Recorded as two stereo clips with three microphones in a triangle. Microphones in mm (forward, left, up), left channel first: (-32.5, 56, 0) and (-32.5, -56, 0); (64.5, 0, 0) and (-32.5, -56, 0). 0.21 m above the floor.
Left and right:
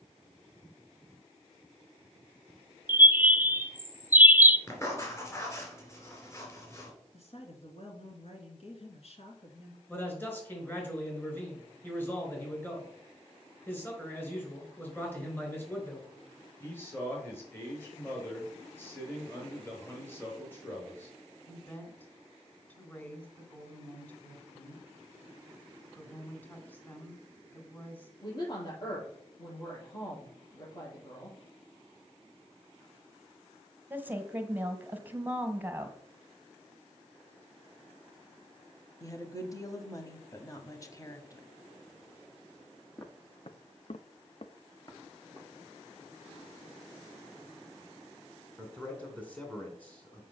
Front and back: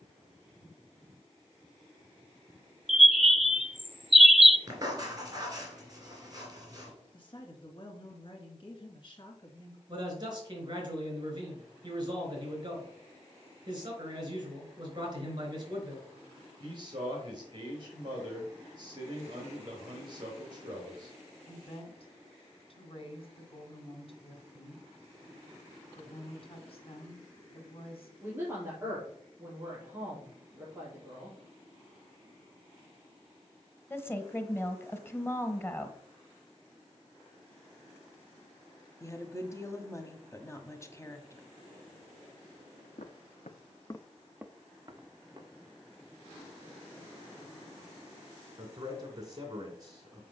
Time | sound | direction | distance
2.9 | a bird | 65° right | 0.6 m
4.7 | writing | 155° left | 3 m
7.1 | a woman speaking | 70° left | 2.5 m
9.9 | a man speaking | 160° left | 4 m
16.6 | a man speaking | 160° left | 4 m
21.5 | a woman speaking | 20° left | 2 m
28.2 | a woman speaking | 140° left | 5.5 m
33.9 | a woman speaking | 25° right | 1.2 m
39.0 | a woman speaking | 65° left | 1.2 m
43.0 | footsteps | 25° left | 1.3 m
48.6 | a man speaking | 165° left | 1.7 m